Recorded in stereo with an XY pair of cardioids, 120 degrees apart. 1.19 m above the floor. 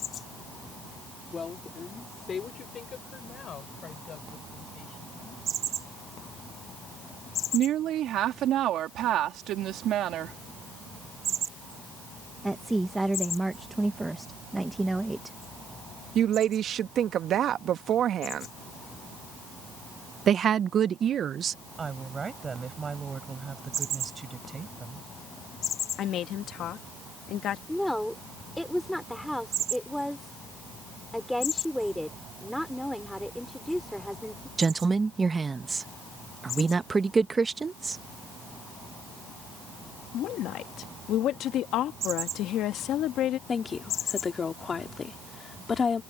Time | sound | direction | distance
1.3 | a woman speaking | 30° left | ?
7.5 | a woman speaking | 65° right | ?
12.4 | a woman speaking | 10° right | ?
16.1 | a woman speaking | 55° right | ?
20.3 | a woman speaking | 50° right | ?
21.8 | a woman speaking | 30° right | ?
26.0 | a woman speaking | 60° left | ?
27.7 | a woman speaking | 5° left | ?
34.6 | a woman speaking | 25° right | ?
40.1 | a woman speaking | 70° left | ?
43.5 | a woman speaking | 30° left | ?